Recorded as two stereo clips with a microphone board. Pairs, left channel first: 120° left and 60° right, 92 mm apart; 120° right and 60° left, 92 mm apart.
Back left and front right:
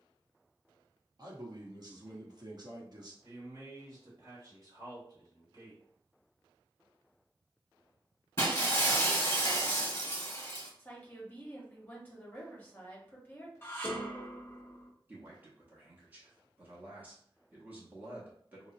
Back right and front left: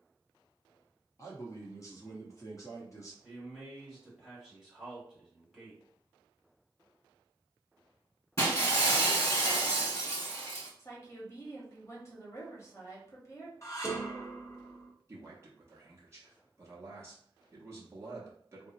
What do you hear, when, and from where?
1.2 s a man speaking: 80° right, 0.9 m
3.2 s a man speaking: 25° right, 1.6 m
8.4 s breaking glass: 175° right, 1.2 m
10.8 s a woman speaking: 170° right, 1.1 m
13.6 s dishes clattering: 175° right, 0.7 m
15.1 s a man speaking: 5° left, 0.8 m